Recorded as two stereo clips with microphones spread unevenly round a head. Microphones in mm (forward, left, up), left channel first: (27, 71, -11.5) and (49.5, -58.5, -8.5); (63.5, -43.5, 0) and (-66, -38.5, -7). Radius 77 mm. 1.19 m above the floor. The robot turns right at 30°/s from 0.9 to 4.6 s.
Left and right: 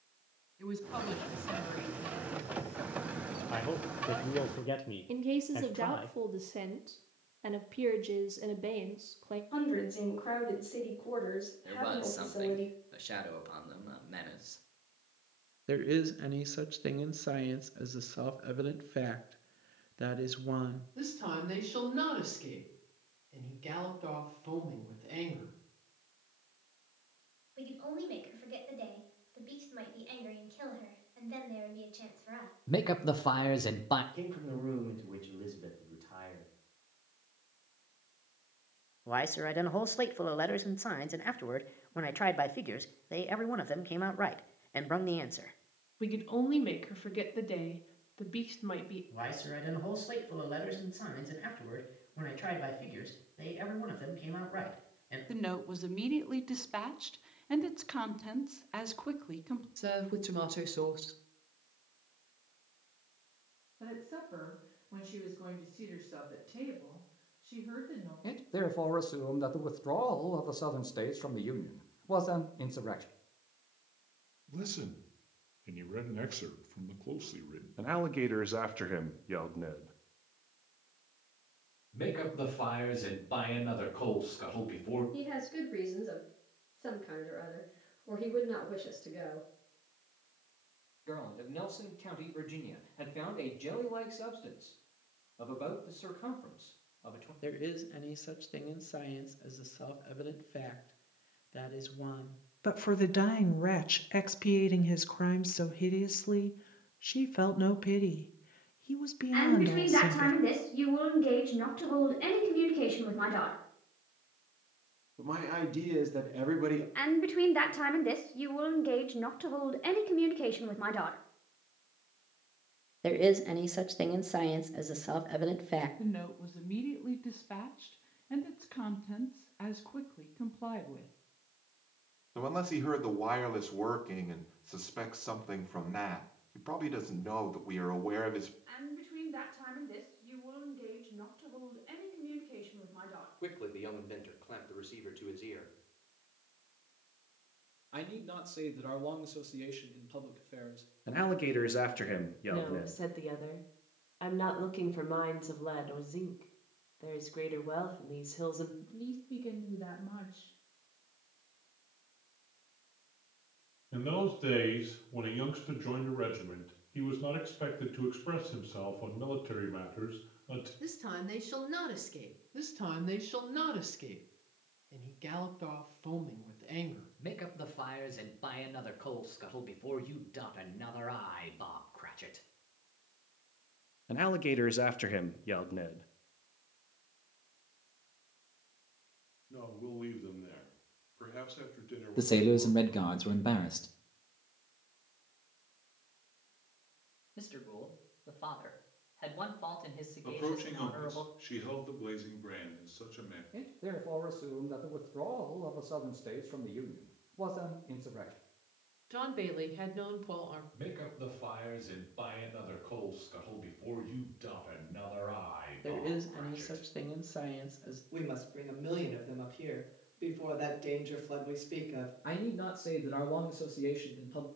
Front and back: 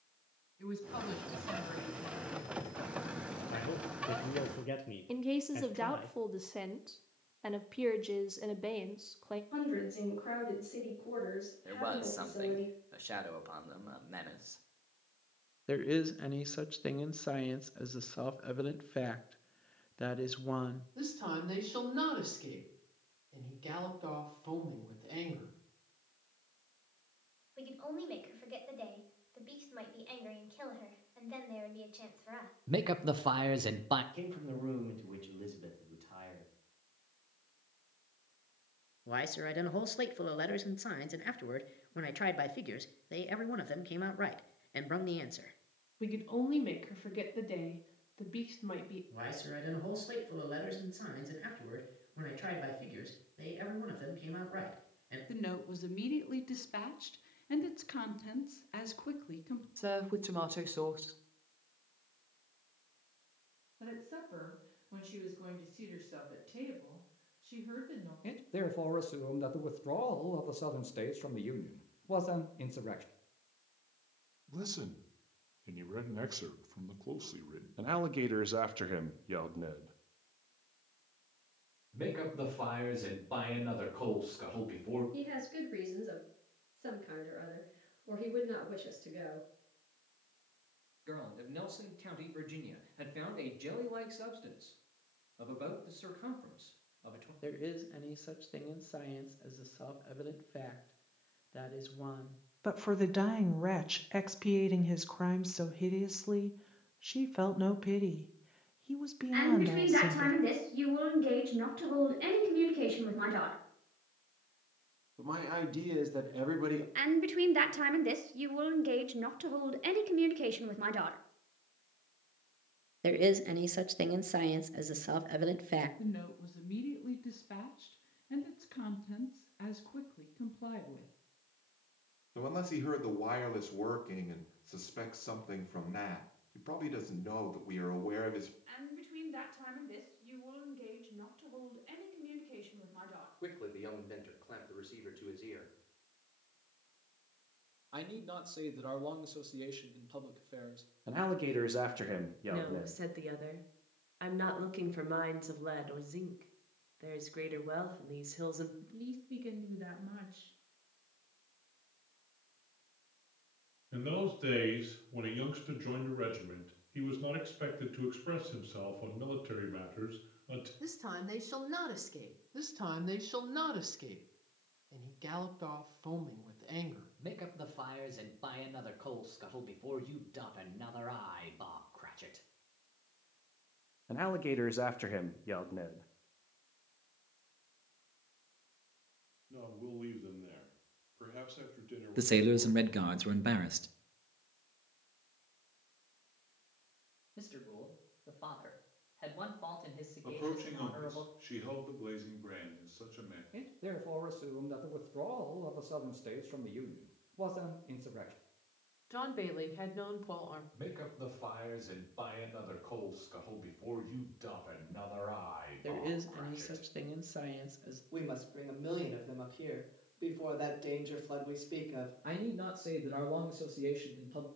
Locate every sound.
0.6 s a woman speaking: 15° left, 6.5 m; by 2.8 s 70° left, 6.5 m
3.5 s a man speaking: 10° left, 0.6 m; by 6.1 s 45° left, 0.6 m
5.1 s a woman speaking: 100° right, 0.6 m
9.5 s a woman speaking: 50° left, 3 m
11.7 s a man speaking: 110° right, 1.5 m
15.7 s a woman speaking: 85° right, 0.5 m
20.9 s a woman speaking: 130° right, 4.5 m
27.6 s a woman speaking: 100° right, 5 m
32.7 s a man speaking: 145° left, 0.6 m
34.1 s a man speaking: 145° right, 3.5 m
39.1 s a man speaking: 25° left, 0.7 m
46.0 s a woman speaking: 55° left, 1.6 m
49.1 s a man speaking: 145° left, 5.5 m
55.3 s a woman speaking: 5° left, 1.1 m
59.8 s a woman speaking: 105° right, 1.0 m
63.8 s a woman speaking: 150° right, 3 m
68.2 s a man speaking: 45° left, 0.8 m
74.5 s a man speaking: 120° right, 1.1 m
77.8 s a man speaking: 160° right, 0.6 m
81.9 s a man speaking: 100° left, 3.5 m
85.1 s a woman speaking: 175° right, 2.5 m
91.1 s a man speaking: 150° left, 2.5 m
97.4 s a woman speaking: 80° left, 1.1 m
102.6 s a woman speaking: 90° left, 0.7 m
109.3 s a woman speaking: 145° left, 3.5 m
115.2 s a man speaking: 130° right, 1.5 m
117.0 s a woman speaking: straight behind, 0.9 m
123.0 s a woman speaking: 165° right, 0.7 m
126.0 s a woman speaking: 25° left, 1.0 m
132.3 s a man speaking: 20° left, 1.3 m
138.7 s a woman speaking: 150° right, 4 m
143.4 s a man speaking: 60° left, 2.5 m
147.9 s a man speaking: 125° right, 1.5 m
151.1 s a man speaking: 115° left, 1.0 m
152.5 s a woman speaking: 160° left, 1.4 m
158.8 s a woman speaking: 165° left, 1.9 m
163.9 s a man speaking: 155° left, 4 m
170.8 s a woman speaking: 115° right, 1.6 m
172.5 s a woman speaking: 130° right, 1.2 m
177.2 s a man speaking: 115° left, 1.3 m
184.1 s a man speaking: 75° left, 0.5 m
189.5 s a man speaking: 130° left, 2 m
192.2 s a man speaking: 165° left, 0.7 m
197.4 s a man speaking: 80° left, 2.5 m
200.2 s a man speaking: 105° left, 3 m
203.5 s a man speaking: 150° right, 1.2 m
209.1 s a woman speaking: 70° right, 1.7 m
210.7 s a man speaking: 120° right, 7 m
215.8 s a woman speaking: straight behind, 1.4 m
218.1 s a woman speaking: 130° right, 3.5 m
222.2 s a man speaking: 135° left, 1.3 m